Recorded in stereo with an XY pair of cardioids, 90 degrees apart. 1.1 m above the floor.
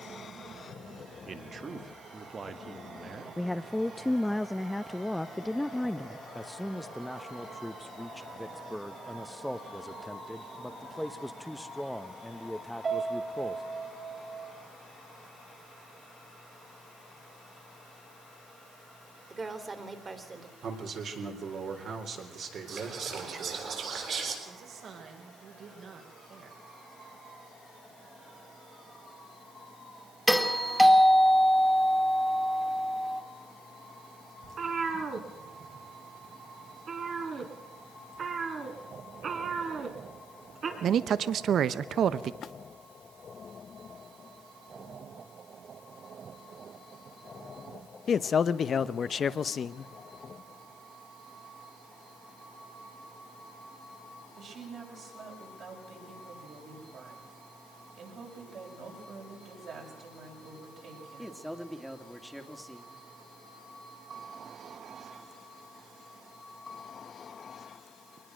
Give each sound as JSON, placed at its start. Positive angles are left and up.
{"t": 1.3, "sound": "a man speaking", "azimuth_deg": -40, "distance_m": 1.6}
{"t": 3.4, "sound": "a woman speaking", "azimuth_deg": 10, "distance_m": 0.6}
{"t": 6.3, "sound": "a man speaking", "azimuth_deg": 5, "distance_m": 0.9}
{"t": 12.8, "sound": "a piano", "azimuth_deg": -40, "distance_m": 3.0}
{"t": 19.3, "sound": "a woman speaking", "azimuth_deg": -30, "distance_m": 3.0}
{"t": 20.6, "sound": "a man speaking", "azimuth_deg": -60, "distance_m": 4.0}
{"t": 22.7, "sound": "whispering", "azimuth_deg": -60, "distance_m": 7.0}
{"t": 24.4, "sound": "a woman speaking", "azimuth_deg": -60, "distance_m": 4.0}
{"t": 30.3, "sound": "a doorbell", "azimuth_deg": 0, "distance_m": 2.0}
{"t": 34.4, "sound": "a cat meowing", "azimuth_deg": -55, "distance_m": 2.5}
{"t": 40.8, "sound": "a man speaking", "azimuth_deg": -65, "distance_m": 0.6}
{"t": 42.4, "sound": "a splash", "azimuth_deg": 65, "distance_m": 0.6}
{"t": 48.1, "sound": "a man speaking", "azimuth_deg": 55, "distance_m": 0.7}
{"t": 54.4, "sound": "a woman speaking", "azimuth_deg": -65, "distance_m": 7.0}
{"t": 61.2, "sound": "a man speaking", "azimuth_deg": 0, "distance_m": 2.0}